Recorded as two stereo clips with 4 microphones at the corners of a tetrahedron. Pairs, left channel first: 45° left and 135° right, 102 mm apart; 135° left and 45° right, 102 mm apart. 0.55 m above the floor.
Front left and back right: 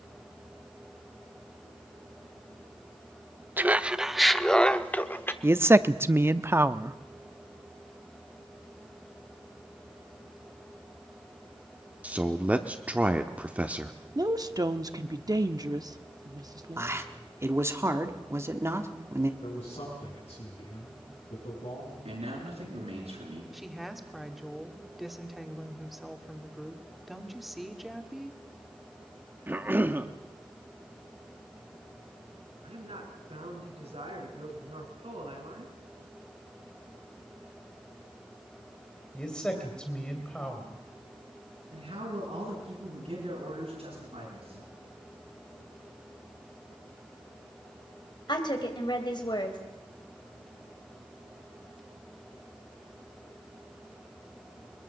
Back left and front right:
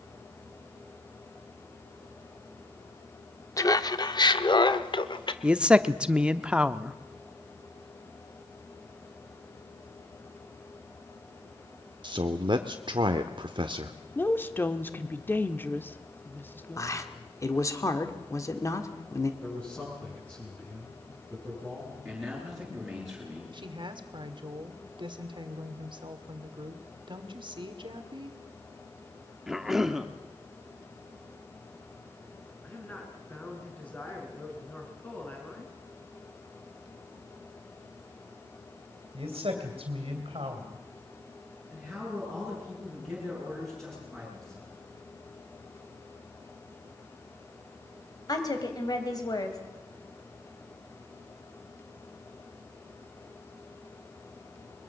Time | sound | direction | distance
3.6 | laughter | 165° left | 0.9 m
5.4 | a man speaking | 110° right | 0.7 m
12.0 | a man speaking | 60° right | 0.9 m
14.2 | a woman speaking | 165° right | 1.1 m
16.8 | a man speaking | 175° left | 1.6 m
19.4 | a man speaking | 60° left | 6 m
22.1 | a man speaking | 135° right | 8 m
23.5 | a woman speaking | 45° right | 1.8 m
29.5 | a cough | 125° right | 1.0 m
32.6 | a woman speaking | 150° right | 5.5 m
39.1 | a man speaking | 35° right | 2.5 m
41.7 | a man speaking | 140° right | 8 m
48.3 | a woman speaking | 85° left | 3 m